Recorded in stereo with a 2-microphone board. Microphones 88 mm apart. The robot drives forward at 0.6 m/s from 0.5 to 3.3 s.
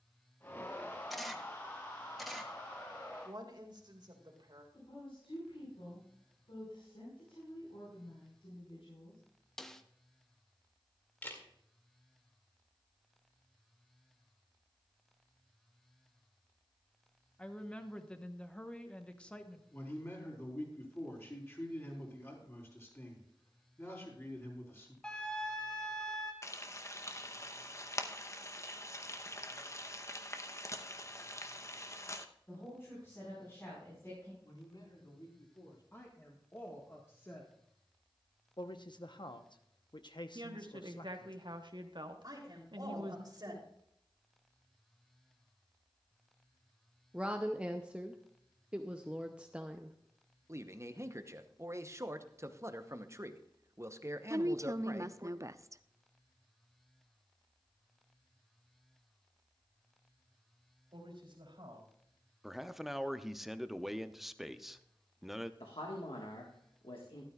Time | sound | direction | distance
1.1 | a camera shutter | centre (ahead or behind) | 1.0 m
3.2 | a woman speaking | 50° right (ahead or behind) | 2 m
4.7 | a woman speaking | 80° left | 5 m
9.6 | a snare drum | 5° left (ahead or behind) | 0.7 m
11.2 | a camera shutter | 25° left (ahead or behind) | 2.0 m
17.4 | a woman speaking | 15° left (ahead or behind) | 1.0 m
19.7 | a man speaking | 25° left (ahead or behind) | 4 m
25.0 | a flute | 10° left (ahead or behind) | 2 m
26.4 | frying | 35° left (ahead or behind) | 0.8 m
32.5 | a woman speaking | 30° left (ahead or behind) | 5 m
34.4 | a man speaking | 50° left (ahead or behind) | 5 m
35.9 | a woman speaking | 25° left (ahead or behind) | 1.7 m
38.6 | a man speaking | 60° left (ahead or behind) | 1.0 m
40.4 | a woman speaking | 60° right (ahead or behind) | 1.0 m
42.2 | a woman speaking | 45° right (ahead or behind) | 3.5 m
47.1 | a woman speaking | 10° right (ahead or behind) | 0.6 m
50.5 | a man speaking | 30° right (ahead or behind) | 0.9 m
54.3 | a woman speaking | 35° right (ahead or behind) | 0.5 m
60.9 | a man speaking | 70° right (ahead or behind) | 3.5 m
62.4 | a man speaking | 5° right (ahead or behind) | 0.6 m
65.6 | a man speaking | 80° left | 1.6 m